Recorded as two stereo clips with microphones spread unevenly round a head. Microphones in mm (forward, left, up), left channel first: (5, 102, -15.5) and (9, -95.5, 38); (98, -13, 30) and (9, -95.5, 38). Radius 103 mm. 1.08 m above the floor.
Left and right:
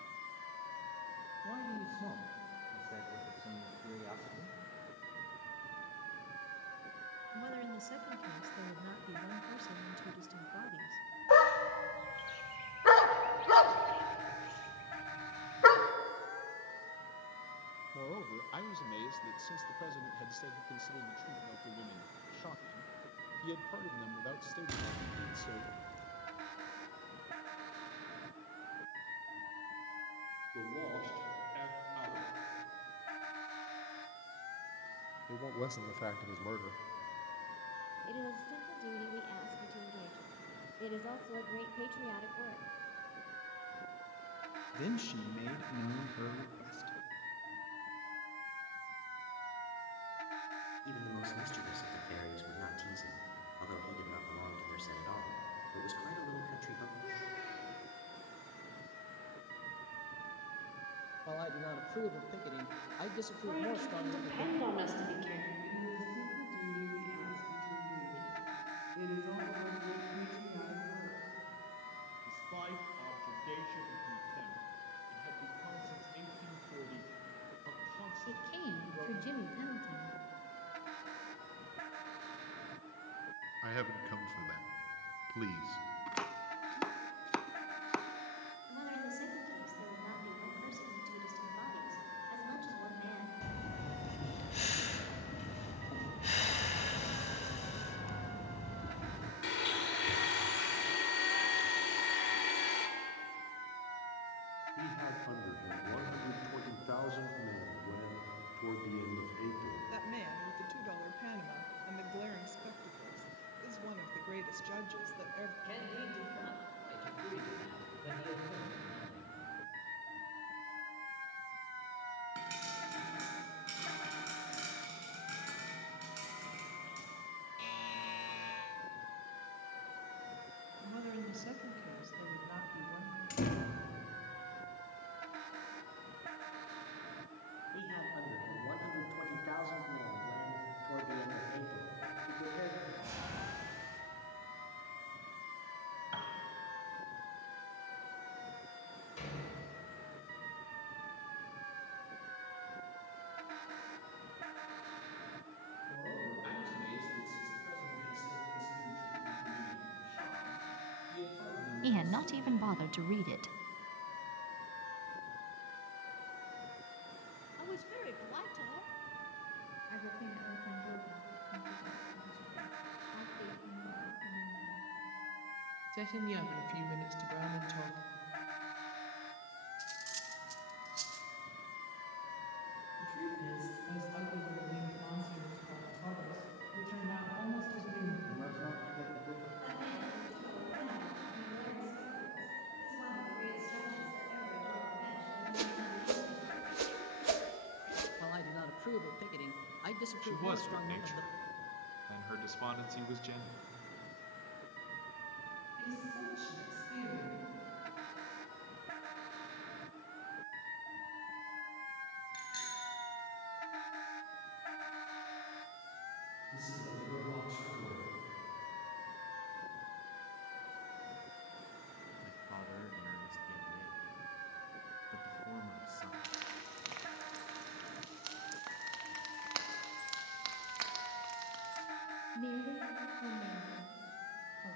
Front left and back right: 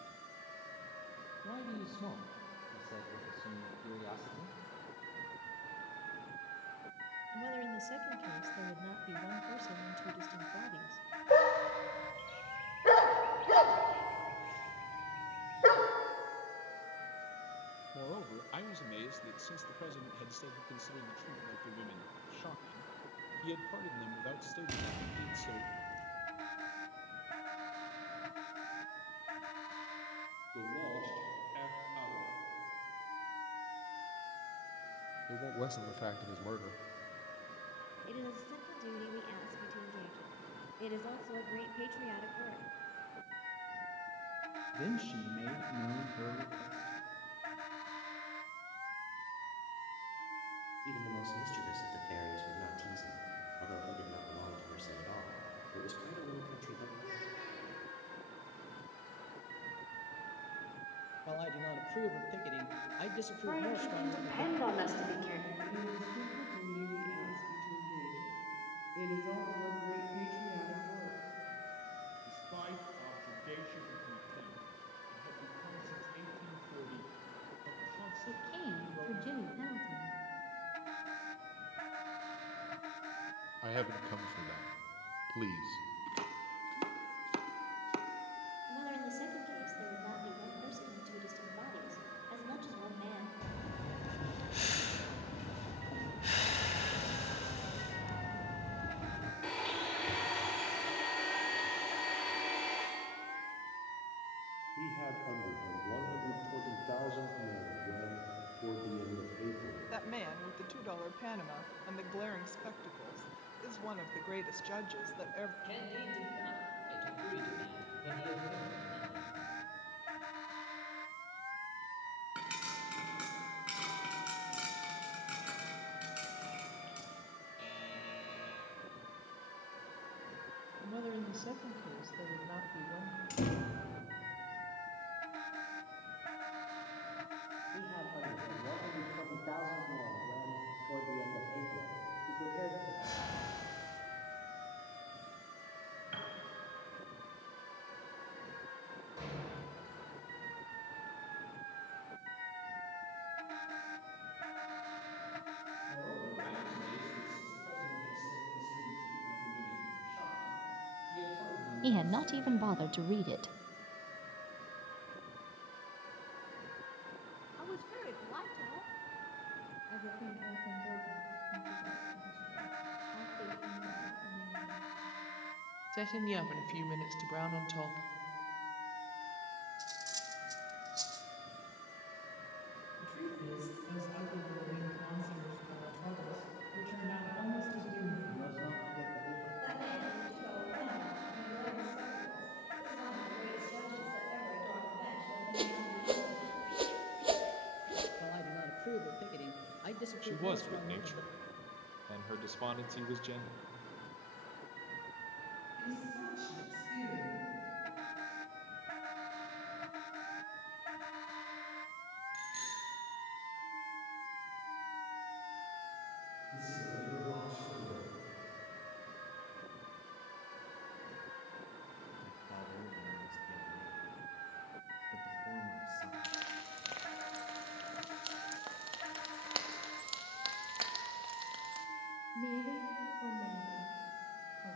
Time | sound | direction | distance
1.4 | a man speaking | 5° right | 1.4 m
7.3 | a woman speaking | 125° right | 1.0 m
11.3 | a dog barking | 75° left | 1.2 m
17.9 | a man speaking | 40° left | 0.7 m
24.7 | an explosion | 125° right | 1.9 m
30.5 | a man speaking | 145° right | 3 m
35.3 | a man speaking | 55° left | 0.9 m
38.1 | a woman speaking | 30° left | 1.3 m
44.7 | a man speaking | 130° left | 0.9 m
50.9 | a man speaking | 70° left | 2.5 m
57.0 | a child speaking | 30° left | 7.5 m
61.3 | a man speaking | 25° left | 1.3 m
63.5 | a woman speaking | 25° right | 4 m
65.6 | a woman speaking | 105° right | 2.5 m
72.3 | a man speaking | 150° right | 1.5 m
78.3 | a woman speaking | 125° left | 1.5 m
83.6 | a man speaking | 110° right | 1.0 m
86.1 | chopping | 170° left | 0.6 m
88.7 | a woman speaking | 105° right | 3.5 m
93.4 | breathing | 25° left | 1.4 m
99.4 | a blender | 130° left | 2 m
104.8 | a man speaking | 90° left | 2 m
109.9 | a woman speaking | 35° right | 1.2 m
115.6 | a man speaking | 10° left | 5 m
122.3 | a pop | 55° right | 7 m
127.6 | a buzzer | 90° left | 0.6 m
130.8 | a woman speaking | 85° right | 1.9 m
133.3 | a door slam | 40° left | 1.4 m
137.7 | a man speaking | 115° left | 3 m
142.8 | a whoosh | 15° right | 3 m
146.1 | a piano | 155° right | 2.5 m
149.2 | a door slam | 150° left | 4 m
155.9 | a man speaking | 135° left | 8.5 m
161.8 | a woman speaking | 85° right | 0.5 m
167.6 | a woman speaking | 120° left | 1.1 m
169.9 | a woman speaking | 90° left | 1.6 m
175.9 | a woman speaking | 40° right | 1.5 m
179.8 | cutlery clinking | 80° right | 1.2 m
183.0 | a woman speaking | 20° left | 6.5 m
188.3 | a man speaking | 10° left | 3 m
189.6 | a woman speaking | 85° right | 6.5 m
195.5 | a whoosh | 90° right | 1.1 m
198.2 | a man speaking | 80° left | 0.9 m
200.2 | a man speaking | 100° right | 1.2 m
205.8 | a woman speaking | 145° right | 8.5 m
212.3 | a bicycle bell | 160° left | 5 m
216.5 | a man speaking | 165° left | 8.5 m
222.2 | a man speaking | 70° left | 1.1 m
226.2 | frying | 95° right | 2.0 m
232.3 | a woman speaking | 150° left | 2.0 m